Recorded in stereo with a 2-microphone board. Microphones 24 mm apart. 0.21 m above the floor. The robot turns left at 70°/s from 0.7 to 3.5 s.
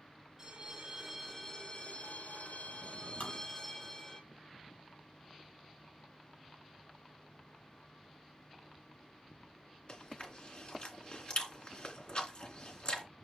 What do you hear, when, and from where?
0.4 s a bell: 150° right, 1.9 m; by 4.2 s 10° left, 1.9 m
3.2 s tapping: 75° left (ahead or behind), 6.5 m; by 3.4 s 70° left (ahead or behind), 6.5 m
9.9 s chewing: 45° left (ahead or behind), 2.5 m